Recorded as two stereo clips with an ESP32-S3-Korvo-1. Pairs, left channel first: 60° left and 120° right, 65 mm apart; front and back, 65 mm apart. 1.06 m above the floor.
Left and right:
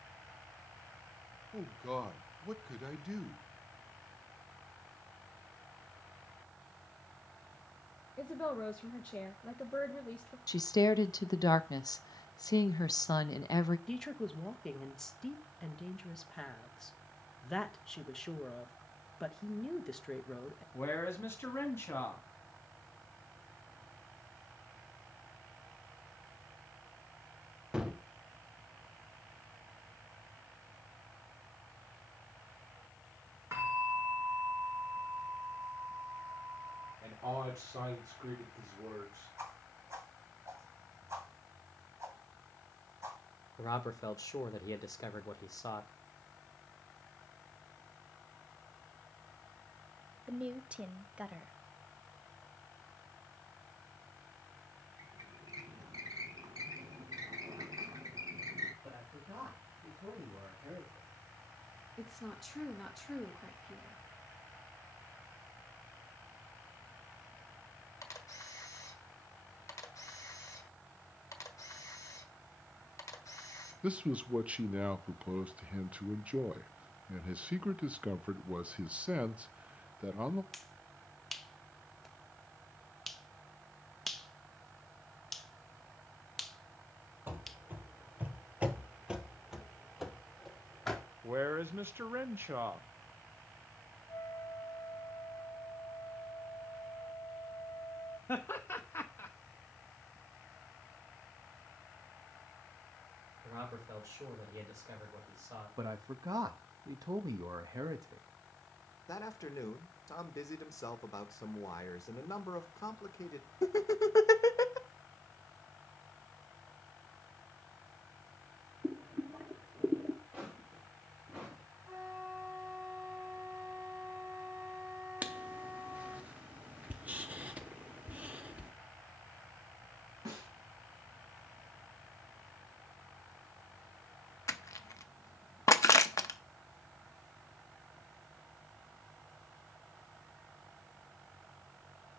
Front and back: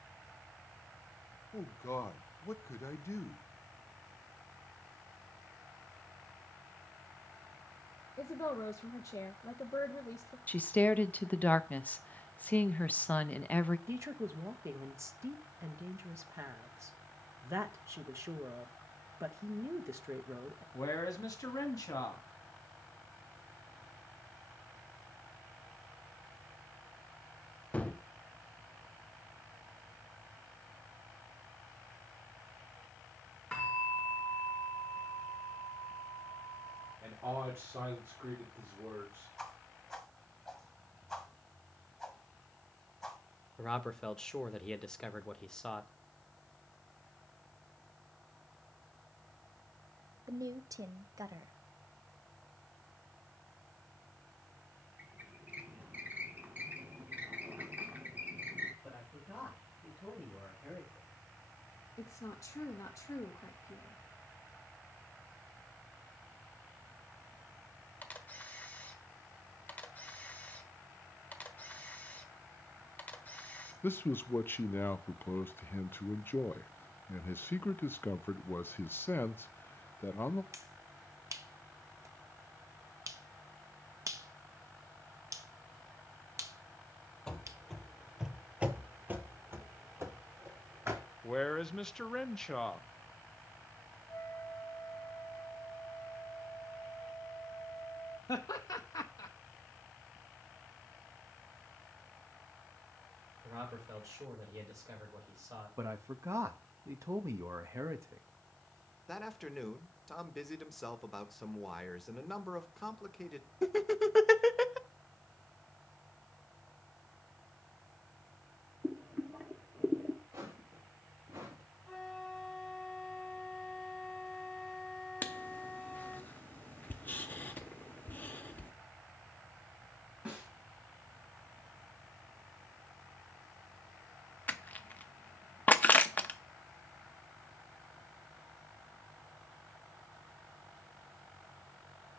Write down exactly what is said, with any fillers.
Oh God, what could I do? Isabel rose from her chair, like a bird released from... She stared into the darkness, seeing her son in every... Dietrich was walking in steep and dangerous paths. That she was sure of, but he knew the straight road. Where is Mister Renshaw? An odd silence greeted these words. The robber felt sure that he had discovered what he sought. The new tin gutter. But I forgot. You told me you are a heretic. It's not true, not true, cried Peter. This was what she now proposed to him to enjoy, and his secret discomfort was his sense that on the Where is Mister Renshaw? The robber felt sure that he had discovered what he sought. But I forgot. You told me you are a heretic. That afternoon, Tom busied himself about some wires and a number of complicated...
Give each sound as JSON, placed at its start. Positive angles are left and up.
{"t": 1.5, "sound": "a man speaking", "azimuth_deg": -40, "distance_m": 0.8}
{"t": 8.2, "sound": "a woman speaking", "azimuth_deg": -5, "distance_m": 0.8}
{"t": 10.5, "sound": "a woman speaking", "azimuth_deg": 65, "distance_m": 0.5}
{"t": 13.9, "sound": "a woman speaking", "azimuth_deg": 145, "distance_m": 0.9}
{"t": 20.7, "sound": "a man speaking", "azimuth_deg": 15, "distance_m": 1.9}
{"t": 27.7, "sound": "a gunshot", "azimuth_deg": -50, "distance_m": 0.8}
{"t": 33.5, "sound": "a bell", "azimuth_deg": -75, "distance_m": 5.5}
{"t": 37.0, "sound": "a man speaking", "azimuth_deg": -140, "distance_m": 3.0}
{"t": 39.4, "sound": "a whoosh", "azimuth_deg": -80, "distance_m": 1.6}
{"t": 43.6, "sound": "a man speaking", "azimuth_deg": 80, "distance_m": 1.0}
{"t": 50.3, "sound": "a woman speaking", "azimuth_deg": 170, "distance_m": 0.5}
{"t": 55.0, "sound": "a squeak", "azimuth_deg": -120, "distance_m": 1.1}
{"t": 58.8, "sound": "a man speaking", "azimuth_deg": -105, "distance_m": 3.5}
{"t": 62.0, "sound": "a woman speaking", "azimuth_deg": -25, "distance_m": 1.7}
{"t": 68.0, "sound": "a camera shutter", "azimuth_deg": 55, "distance_m": 1.2}
{"t": 73.8, "sound": "a man speaking", "azimuth_deg": -50, "distance_m": 0.6}
{"t": 80.5, "sound": "a finger snap", "azimuth_deg": 150, "distance_m": 0.8}
{"t": 87.3, "sound": "running footsteps", "azimuth_deg": -75, "distance_m": 1.4}
{"t": 91.2, "sound": "a man speaking", "azimuth_deg": -80, "distance_m": 0.6}
{"t": 94.1, "sound": "a flute", "azimuth_deg": 40, "distance_m": 0.8}
{"t": 98.3, "sound": "laughter", "azimuth_deg": 10, "distance_m": 0.9}
{"t": 103.4, "sound": "a man speaking", "azimuth_deg": -150, "distance_m": 5.0}
{"t": 105.8, "sound": "a man speaking", "azimuth_deg": -140, "distance_m": 0.8}
{"t": 109.1, "sound": "a man speaking", "azimuth_deg": 90, "distance_m": 1.0}
{"t": 113.6, "sound": "laughter", "azimuth_deg": 90, "distance_m": 0.6}
{"t": 118.8, "sound": "boiling", "azimuth_deg": -125, "distance_m": 0.6}
{"t": 120.3, "sound": "footsteps", "azimuth_deg": 175, "distance_m": 6.0}
{"t": 121.9, "sound": "a flute", "azimuth_deg": -90, "distance_m": 1.8}
{"t": 125.2, "sound": "writing", "azimuth_deg": -55, "distance_m": 0.7}
{"t": 130.2, "sound": "a snare drum", "azimuth_deg": -110, "distance_m": 4.5}
{"t": 134.5, "sound": "crushing", "azimuth_deg": 55, "distance_m": 0.6}